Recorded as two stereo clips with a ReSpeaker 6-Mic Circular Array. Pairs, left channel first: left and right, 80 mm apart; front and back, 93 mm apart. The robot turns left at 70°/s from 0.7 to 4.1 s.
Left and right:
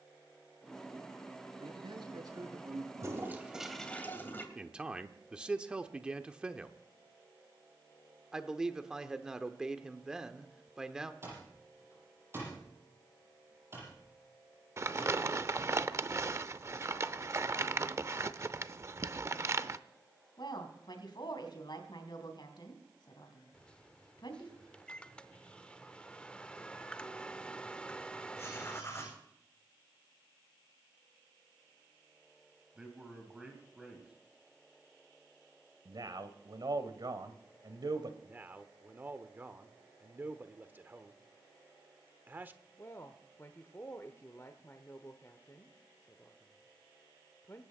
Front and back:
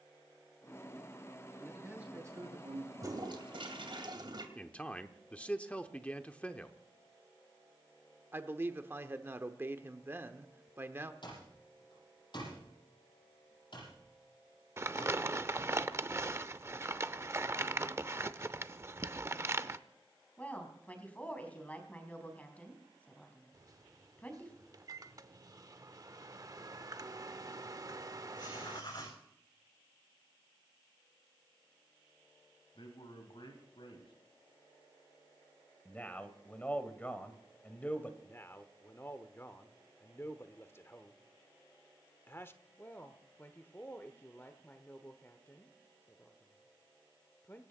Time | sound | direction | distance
1.6 | a man speaking | 75° right | 7.5 m
2.9 | a toilet flushing | 125° right | 2.5 m
4.5 | a man speaking | 40° right | 0.9 m
8.3 | a man speaking | 160° right | 1.0 m
11.2 | an alarm clock | 30° right | 8 m
14.8 | crumpling | 130° right | 0.6 m
20.4 | a woman speaking | 75° left | 4 m
23.5 | a microwave | 160° left | 0.7 m
28.4 | writing | 35° left | 7 m
32.8 | a man speaking | 10° right | 2.5 m
35.9 | a man speaking | 70° right | 1.8 m
38.2 | a man speaking | 40° right | 1.0 m
42.8 | a woman speaking | 55° left | 1.1 m